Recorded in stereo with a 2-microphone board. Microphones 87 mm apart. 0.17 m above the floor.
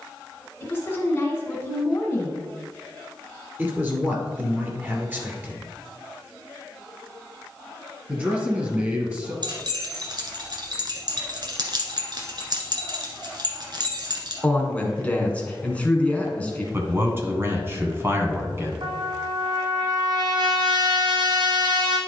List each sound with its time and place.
0.6 s a woman speaking: 25° left (ahead or behind), 2.0 m
3.6 s a man speaking: 20° right (ahead or behind), 2.5 m
8.1 s a man speaking: 20° right (ahead or behind), 3.5 m
9.4 s keys jangling: 55° right (ahead or behind), 1.6 m
14.4 s a woman speaking: 15° left (ahead or behind), 1.8 m
16.7 s a man speaking: 30° right (ahead or behind), 1.5 m
18.8 s a trumpet: 55° right (ahead or behind), 1.6 m